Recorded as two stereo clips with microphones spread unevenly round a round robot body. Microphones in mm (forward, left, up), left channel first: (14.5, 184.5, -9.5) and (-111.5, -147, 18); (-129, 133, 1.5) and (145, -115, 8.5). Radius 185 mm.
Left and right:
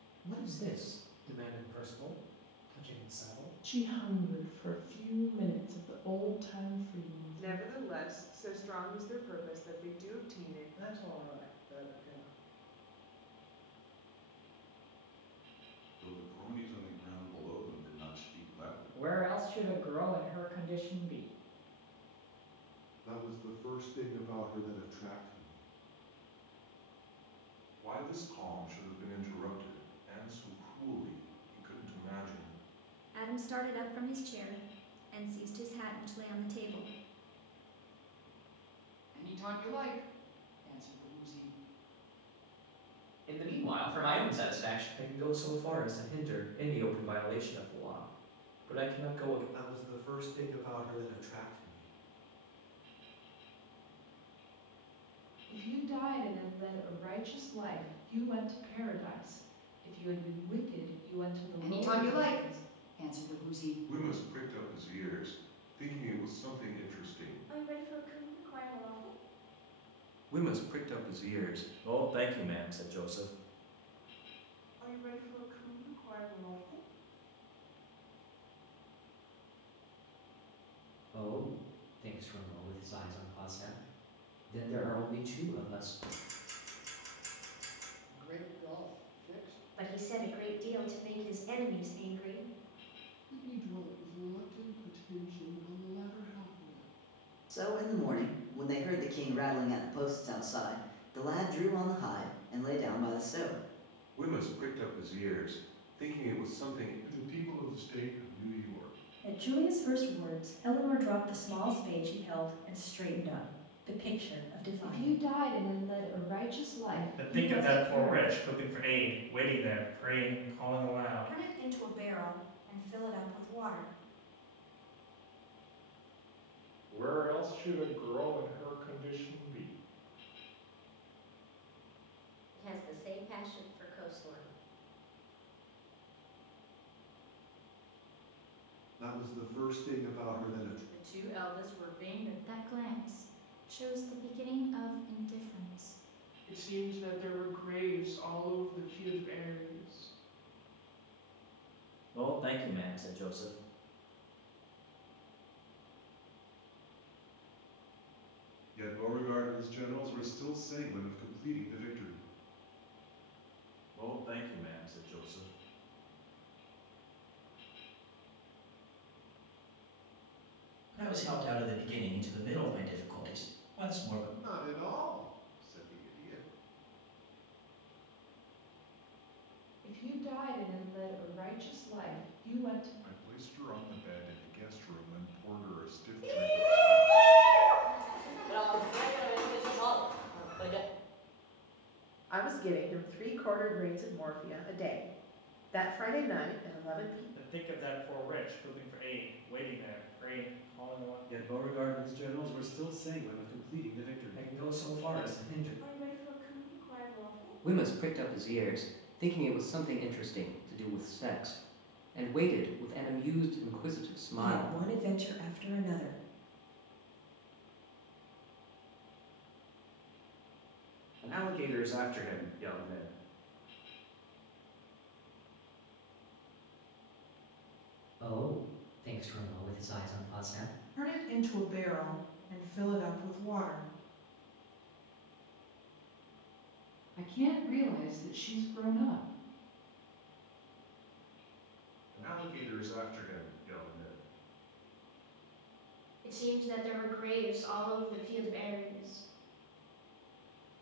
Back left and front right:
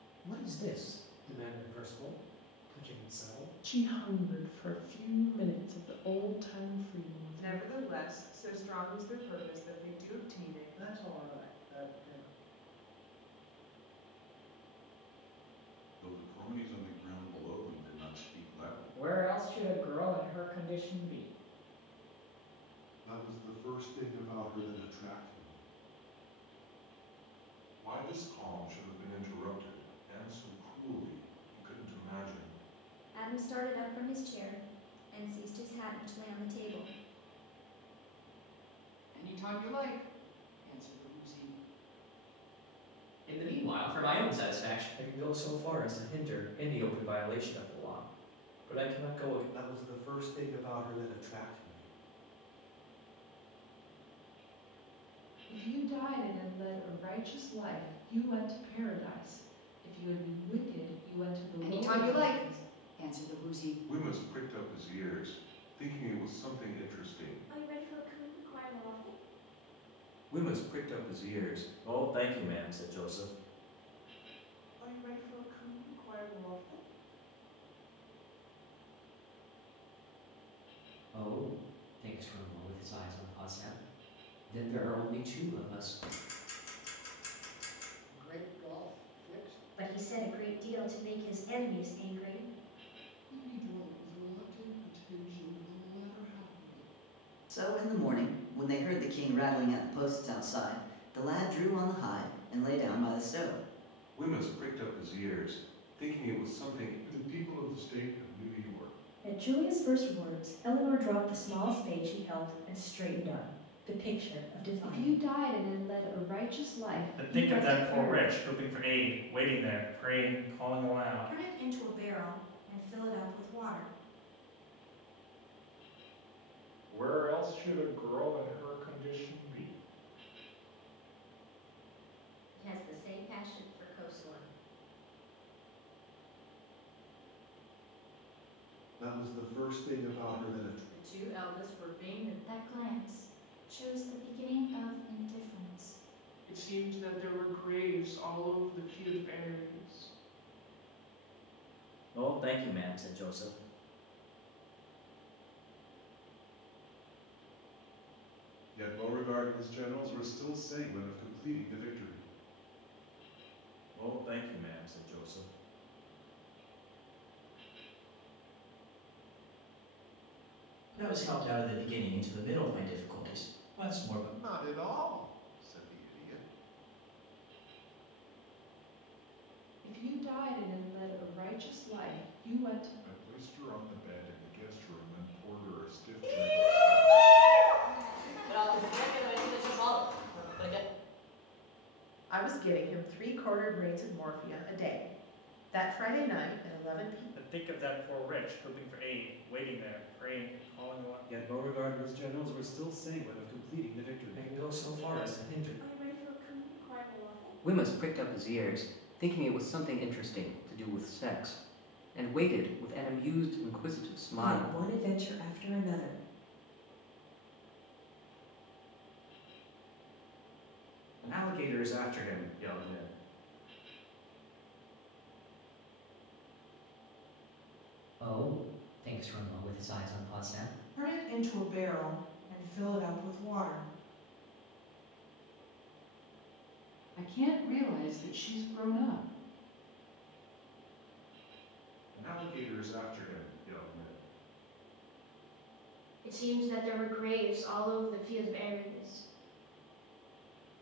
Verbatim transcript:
What is this? Demanded Percival, touching the saddle. She hungered for a few minutes of the old-time freedom with him. Nevertheless, so strong is their purpose that they do obtain it. That's all right. That, you know. Though the cronies on the ground below them did not speak loud. Where else should a girl in her condition be? That was the first thing about her that attracted me. Why this calm should have been interrupted, and so cruelly, he couldn't imagine. Adam started up from his chair and seized his hat which lay on the table. "Any time you like," answered the woozy. "In the meanwhile, for my own satisfaction..." I can go so far as to hinder any open violation of the law, but I cannot go against... That was the first thing about her that attracted me. If you died and had led a righteous life, you went to paradise. If you had been wicked, you went to the lower regions. "Any time you like," answered the woozy. Wemyss pricked up his ears, thinking it was something interesting. "Are you ready for a coup requiring a lawful?" Wemyss pricked up his ears. "Oh, thank you, ma'am," said Joseph. "Are you ready for a coup requiring a lawful?" "Oh," thinks Ramon with his eyes on Quassel. "Then there are only two of us." "Great golf, fixed." But he said a great deal to make his enemies angry. "Let me draw it with a reluctant attention on the latter half of it." So in the morning, when they heard the king rattling at the posts outside, the lad drew on the hide and lay down by the stove. Wemyss pricked up his ears, thinking it was something... To the people of the state of New York. At Julia's first words, Eleanor dropped the small spade she held and straightened up, the picture of defiance. "If you died and had led a righteous life, but think of that poor wretch hoping for aid, waiting there, praying, calling aloud. Turn it into a barrel and fill it up with water." Where else should a girl in her condition be? He has the same passion for coastline. That was the first thing about her that attracted me. The two eldest were being... That glance shows the beginning of indifference. It seems that there were graves all over the Kievberries. "Oh, thank you, ma'am," said Joseph. Yet Beauregard and his generals were still sanguine of completing the victory. "Oh, thank you, ma'am," said Joseph. I was helped out at the beginning into the middle of my difficulties. Once more, but... Not at all, said the idiot. "If you died and had led a righteous life, you went to..." I placed her on the bed in the guest room and poured her a stiff drink of scotch. I was giving him three-quarter grains of morphia a day. That Friday night at eleven p m And think of that poor wretch hoping for aid, waiting there, praying, calling aloud. Yet Beauregard and his generals were still sanguine of completing the victory. I can go so far as to hinder... Are you ready for a coup requiring a lawful? Wemyss pricked up his ears, thinking it was something interesting to do with sex, and waited with an amused, inquisitive smile. He had one adventure after another. "An alligator is after him," yelled Ned. "Oh," thinks Ramon with his eyes on Quassel. "Turn it into a barrel and fill it up with water." "I can't realize that she's grown up." "An alligator is after him," yelled Ned. It seems that there were graves all over the Kievberries.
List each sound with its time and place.
0.2 s a man speaking: 70° left, 0.5 m; by 3.5 s 135° right, 1.5 m
3.6 s a woman speaking: 125° left, 0.6 m
7.4 s a woman speaking: 160° left, 0.8 m
10.8 s a man speaking: 145° right, 1.1 m
16.0 s a man speaking: 150° left, 1.0 m
18.9 s a man speaking: 155° right, 0.6 m
23.0 s a man speaking: 75° left, 1.2 m
27.8 s a man speaking: 115° right, 1.7 m
33.1 s a woman speaking: 150° right, 0.6 m
39.1 s a woman speaking: 155° left, 1.2 m
43.3 s a man speaking: 105° right, 1.7 m
45.0 s a man speaking: 135° right, 1.8 m
49.5 s a man speaking: 150° right, 1.9 m
55.5 s a woman speaking: 145° right, 1.7 m
61.6 s a woman speaking: 95° left, 0.7 m
63.9 s a man speaking: 170° right, 1.5 m
67.5 s a woman speaking: 105° right, 1.6 m
70.3 s a man speaking: 145° right, 0.6 m
71.8 s a man speaking: 145° right, 0.7 m
74.8 s a woman speaking: 150° right, 2.0 m
81.1 s a man speaking: 20° left, 1.3 m
86.0 s ticking: 165° left, 0.9 m
88.1 s a man speaking: 135° right, 1.0 m
89.8 s a woman speaking: 160° right, 1.4 m
93.3 s a woman speaking: 75° left, 0.9 m
97.5 s a man speaking: 145° left, 0.8 m
104.2 s a man speaking: 130° right, 1.8 m
107.0 s a man speaking: 105° right, 1.7 m
109.2 s a woman speaking: 130° right, 1.5 m
114.8 s a woman speaking: 40° left, 0.5 m
117.2 s a man speaking: 90° right, 1.4 m
121.3 s a woman speaking: 105° right, 1.5 m
126.9 s a man speaking: 65° right, 0.7 m
132.6 s a woman speaking: 155° left, 1.0 m
139.0 s a man speaking: 95° right, 0.7 m
140.9 s a woman speaking: 135° right, 1.4 m
142.5 s a woman speaking: 150° right, 0.8 m
146.5 s a woman speaking: 130° left, 1.0 m
152.1 s a man speaking: 115° left, 0.5 m
158.8 s a man speaking: 60° left, 0.7 m
163.9 s a man speaking: 40° right, 0.7 m
170.9 s a man speaking: 110° right, 1.9 m
174.3 s a man speaking: 55° right, 0.6 m
179.8 s a woman speaking: 15° right, 0.8 m
183.0 s a man speaking: 105° right, 0.6 m
186.2 s a shout: 150° left, 0.9 m
192.3 s a woman speaking: 150° left, 0.7 m
197.3 s a man speaking: 130° left, 0.6 m
201.3 s a man speaking: straight behind, 0.7 m
204.3 s a man speaking: 10° left, 0.9 m
205.8 s a woman speaking: 20° left, 1.0 m
207.6 s a man speaking: 175° left, 0.6 m
214.4 s a woman speaking: 170° right, 0.7 m
221.2 s a man speaking: 160° left, 0.8 m
228.2 s a man speaking: 20° left, 0.9 m
231.0 s a woman speaking: 90° left, 1.1 m
237.2 s a woman speaking: 115° left, 1.5 m
242.1 s a man speaking: 145° right, 1.6 m
246.2 s a woman speaking: 90° right, 0.8 m